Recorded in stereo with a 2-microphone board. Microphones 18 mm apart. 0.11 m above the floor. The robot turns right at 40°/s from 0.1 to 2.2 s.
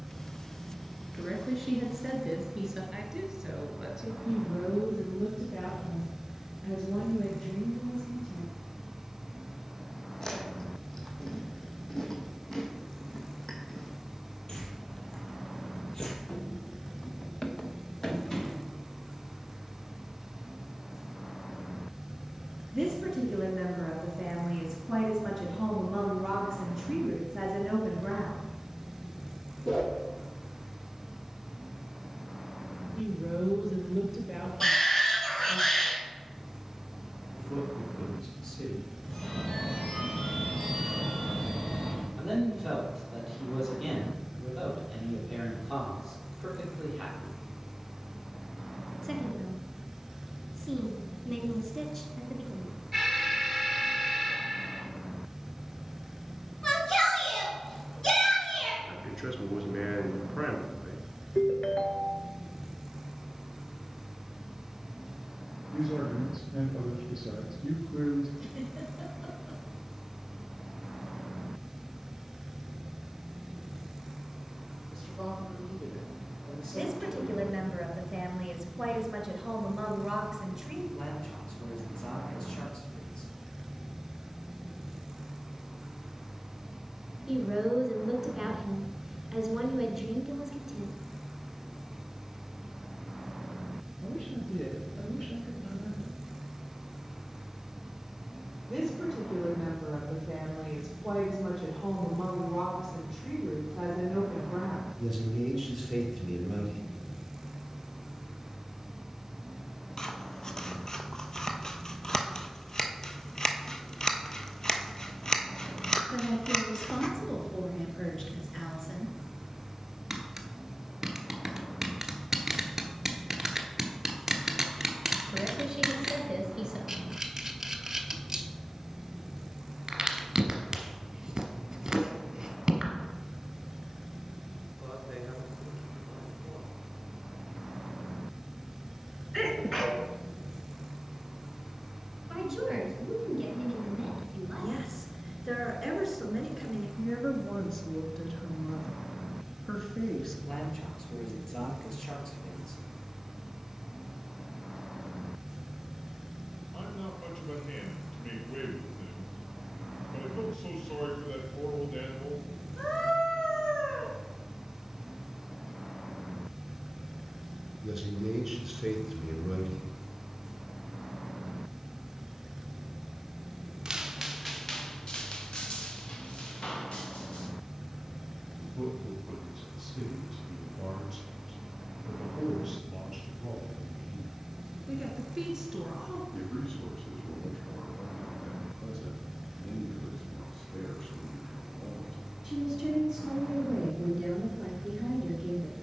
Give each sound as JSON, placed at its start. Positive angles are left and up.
{"t": 1.1, "sound": "a woman speaking", "azimuth_deg": 165, "distance_m": 1.9}
{"t": 2.9, "sound": "a woman speaking", "side_deg": -30, "distance_m": 1.5}
{"t": 4.2, "sound": "a woman speaking", "side_deg": 45, "distance_m": 1.8}
{"t": 10.2, "sound": "chewing", "side_deg": 35, "distance_m": 1.5}
{"t": 14.5, "sound": "a whoosh", "side_deg": 40, "distance_m": 1.6}
{"t": 16.3, "sound": "running footsteps", "side_deg": 85, "distance_m": 1.0}
{"t": 22.7, "sound": "a woman speaking", "side_deg": 10, "distance_m": 1.5}
{"t": 29.6, "sound": "a whoosh", "side_deg": 40, "distance_m": 3.5}
{"t": 33.0, "sound": "a woman speaking", "side_deg": -5, "distance_m": 1.6}
{"t": 34.6, "sound": "a shout", "side_deg": 25, "distance_m": 1.1}
{"t": 37.3, "sound": "a man speaking", "side_deg": 35, "distance_m": 2.5}
{"t": 39.0, "sound": "a phone ringing", "side_deg": 45, "distance_m": 2.5}
{"t": 42.2, "sound": "a man speaking", "side_deg": 10, "distance_m": 3.5}
{"t": 49.0, "sound": "a woman speaking", "side_deg": 15, "distance_m": 1.4}
{"t": 52.9, "sound": "an alarm", "side_deg": -5, "distance_m": 1.5}
{"t": 56.6, "sound": "a shout", "side_deg": 35, "distance_m": 2.0}
{"t": 58.9, "sound": "a man speaking", "side_deg": -5, "distance_m": 1.1}
{"t": 61.4, "sound": "a ringtone", "side_deg": 40, "distance_m": 0.6}
{"t": 65.7, "sound": "a man speaking", "side_deg": -15, "distance_m": 3.5}
{"t": 68.4, "sound": "a giggle", "side_deg": 0, "distance_m": 2.5}
{"t": 74.9, "sound": "a man speaking", "side_deg": 40, "distance_m": 4.0}
{"t": 76.7, "sound": "a woman speaking", "side_deg": -15, "distance_m": 1.3}
{"t": 80.9, "sound": "a man speaking", "side_deg": 55, "distance_m": 2.0}
{"t": 87.3, "sound": "a woman speaking", "side_deg": -15, "distance_m": 1.2}
{"t": 94.0, "sound": "a woman speaking", "side_deg": 50, "distance_m": 2.5}
{"t": 98.7, "sound": "a woman speaking", "side_deg": 25, "distance_m": 4.0}
{"t": 105.0, "sound": "a man speaking", "side_deg": 20, "distance_m": 2.5}
{"t": 110.0, "sound": "scissors", "side_deg": 35, "distance_m": 0.8}
{"t": 116.1, "sound": "a woman speaking", "side_deg": 25, "distance_m": 1.9}
{"t": 120.1, "sound": "tapping", "side_deg": -20, "distance_m": 1.0}
{"t": 125.3, "sound": "a woman speaking", "side_deg": -25, "distance_m": 1.3}
{"t": 126.9, "sound": "breathing", "side_deg": -20, "distance_m": 0.8}
{"t": 129.9, "sound": "a crack", "side_deg": -35, "distance_m": 1.2}
{"t": 134.8, "sound": "a man speaking", "side_deg": -5, "distance_m": 1.3}
{"t": 139.3, "sound": "a sneeze", "side_deg": 20, "distance_m": 1.3}
{"t": 142.3, "sound": "a woman speaking", "side_deg": -15, "distance_m": 1.8}
{"t": 144.6, "sound": "a woman speaking", "side_deg": 0, "distance_m": 1.5}
{"t": 147.0, "sound": "a woman speaking", "side_deg": 15, "distance_m": 1.1}
{"t": 150.4, "sound": "a man speaking", "side_deg": 30, "distance_m": 1.7}
{"t": 156.7, "sound": "a man speaking", "side_deg": 35, "distance_m": 2.0}
{"t": 162.8, "sound": "a scream", "side_deg": 50, "distance_m": 2.5}
{"t": 167.8, "sound": "a man speaking", "side_deg": -15, "distance_m": 1.2}
{"t": 173.8, "sound": "footsteps", "side_deg": -30, "distance_m": 0.8}
{"t": 178.6, "sound": "a man speaking", "side_deg": 5, "distance_m": 3.0}
{"t": 184.9, "sound": "a woman speaking", "side_deg": -25, "distance_m": 1.5}
{"t": 186.3, "sound": "a man speaking", "side_deg": 30, "distance_m": 2.5}
{"t": 192.4, "sound": "a woman speaking", "side_deg": 5, "distance_m": 1.9}